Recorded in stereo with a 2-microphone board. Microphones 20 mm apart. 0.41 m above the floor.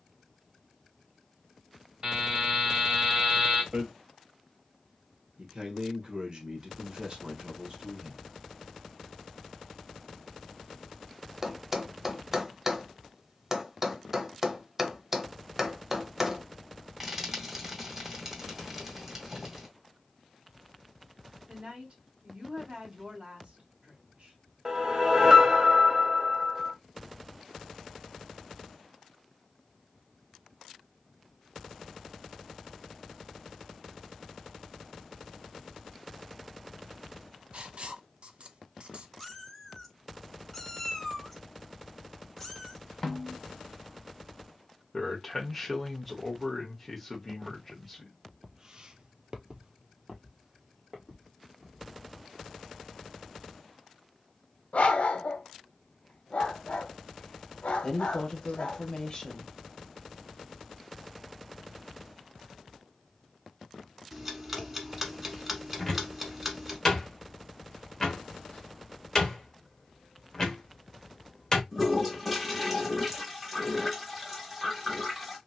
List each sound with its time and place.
2.0 s a buzzer: 30° right (ahead or behind), 1.3 m
3.7 s hammering: 55° right (ahead or behind), 1.1 m
5.4 s a man speaking: 40° right (ahead or behind), 1.1 m
11.4 s a thud: 15° right (ahead or behind), 0.7 m
17.0 s frying: 15° right (ahead or behind), 2 m
21.5 s a woman speaking: 55° right (ahead or behind), 1.7 m
24.6 s a whoosh: 30° right (ahead or behind), 0.7 m
37.5 s writing: 55° right (ahead or behind), 0.6 m
39.2 s a cat meowing: 10° left (ahead or behind), 0.9 m
43.0 s a snare drum: 10° left (ahead or behind), 1.0 m
44.9 s a man speaking: centre (ahead or behind), 1.0 m
48.4 s footsteps: 30° right (ahead or behind), 0.5 m; by 52.5 s 15° right (ahead or behind), 2.0 m
54.7 s a dog barking: 80° left, 0.7 m
57.8 s a woman speaking: 35° left (ahead or behind), 1.0 m
64.1 s ticking: 15° right (ahead or behind), 0.9 m
65.8 s a cupboard door: 25° left (ahead or behind), 1.1 m
71.7 s a toilet flushing: 5° right (ahead or behind), 1.3 m